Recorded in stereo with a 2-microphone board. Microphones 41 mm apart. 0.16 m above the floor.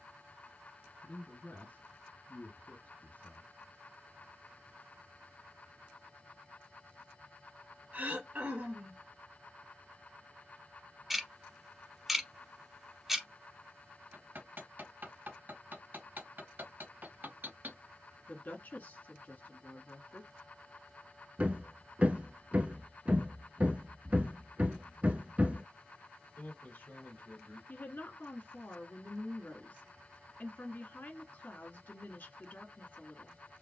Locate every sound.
1.0 s a man speaking: 40° left (ahead or behind), 2.5 m
7.9 s throat clearing: 40° right (ahead or behind), 1.9 m
11.1 s ticking: 5° right (ahead or behind), 1.0 m
14.1 s hammering: 50° right (ahead or behind), 2.5 m
18.3 s a woman speaking: 45° left (ahead or behind), 1.5 m
21.4 s hammering: 35° right (ahead or behind), 0.7 m
26.4 s a man speaking: 55° left (ahead or behind), 2 m
27.7 s a woman speaking: 50° left (ahead or behind), 1.9 m